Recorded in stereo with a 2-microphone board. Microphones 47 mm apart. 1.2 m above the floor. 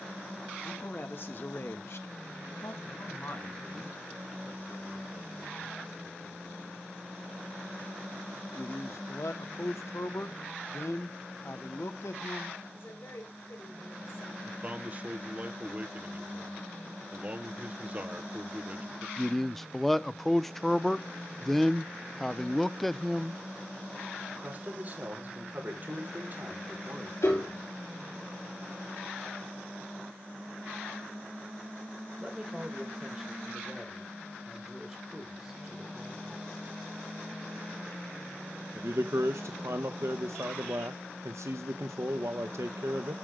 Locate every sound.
0.6 s a man speaking: 45° left (ahead or behind), 2 m; by 2.7 s 75° left (ahead or behind), 1.2 m
2.8 s a man speaking: 45° left (ahead or behind), 6.5 m
8.5 s a man speaking: 75° left (ahead or behind), 0.9 m
12.7 s a woman speaking: 60° left (ahead or behind), 5 m
14.4 s a man speaking: 35° right (ahead or behind), 1.2 m
19.2 s a man speaking: 5° left (ahead or behind), 0.5 m
24.3 s a man speaking: 40° right (ahead or behind), 5 m
27.2 s a piano: 80° left, 4 m
32.2 s a man speaking: 10° right (ahead or behind), 4.5 m
38.8 s a man speaking: 80° right, 0.8 m